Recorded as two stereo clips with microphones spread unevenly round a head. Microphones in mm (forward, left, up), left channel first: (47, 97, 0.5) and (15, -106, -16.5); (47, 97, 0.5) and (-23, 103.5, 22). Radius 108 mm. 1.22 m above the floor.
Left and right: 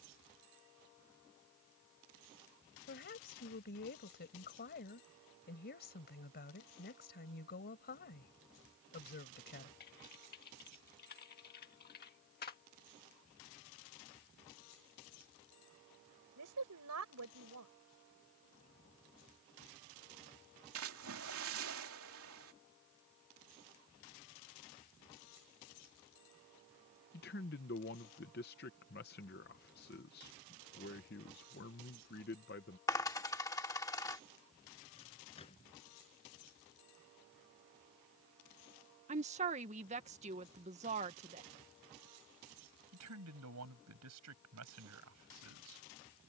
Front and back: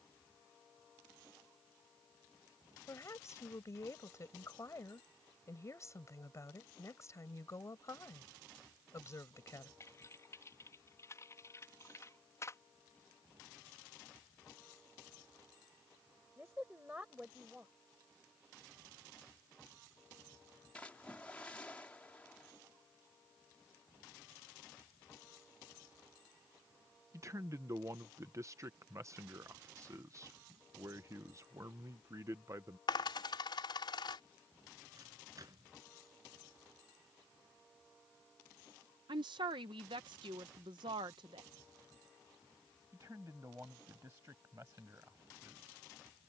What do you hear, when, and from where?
2.9 s a woman speaking: 45° left
9.8 s typing on a keyboard: 40° left
16.4 s a woman speaking: 105° right
20.7 s a splash: 90° right
27.1 s a man speaking: 125° left
32.9 s a dropped coin: 10° left
35.0 s a microwave: 145° left
39.1 s a woman speaking: 155° right
42.9 s a man speaking: 110° right